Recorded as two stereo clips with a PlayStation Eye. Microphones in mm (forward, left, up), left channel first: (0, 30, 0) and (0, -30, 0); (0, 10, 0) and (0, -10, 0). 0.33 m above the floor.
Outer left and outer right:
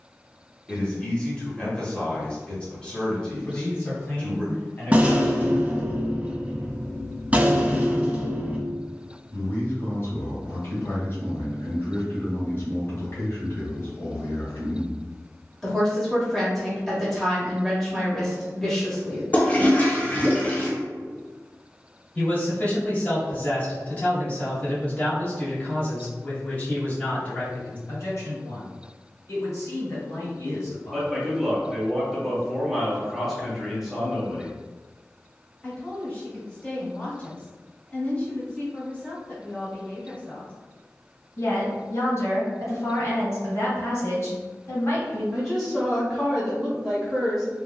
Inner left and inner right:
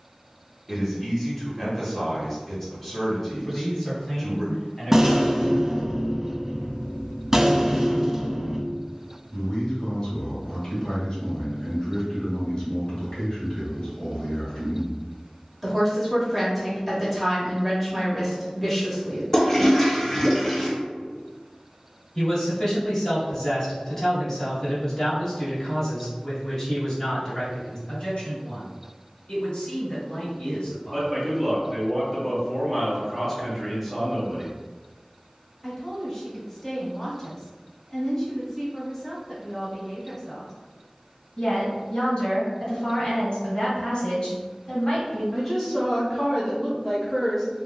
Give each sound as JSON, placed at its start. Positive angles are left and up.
{"t": 0.7, "sound": "a man speaking", "side_deg": 15, "distance_m": 1.1}
{"t": 3.5, "sound": "a man speaking", "side_deg": 40, "distance_m": 1.7}
{"t": 4.9, "sound": "a rattle", "side_deg": -25, "distance_m": 0.6}
{"t": 9.3, "sound": "a man speaking", "side_deg": 40, "distance_m": 1.6}
{"t": 15.6, "sound": "a woman speaking", "side_deg": 0, "distance_m": 1.3}
{"t": 19.3, "sound": "a toilet flushing", "side_deg": 25, "distance_m": 1.0}
{"t": 22.1, "sound": "a man speaking", "side_deg": 25, "distance_m": 1.5}
{"t": 27.9, "sound": "a man speaking", "side_deg": 60, "distance_m": 2.0}
{"t": 30.9, "sound": "a man speaking", "side_deg": -5, "distance_m": 1.1}
{"t": 35.6, "sound": "a woman speaking", "side_deg": 20, "distance_m": 1.4}
{"t": 41.4, "sound": "a woman speaking", "side_deg": 50, "distance_m": 1.6}
{"t": 45.3, "sound": "a woman speaking", "side_deg": 5, "distance_m": 1.1}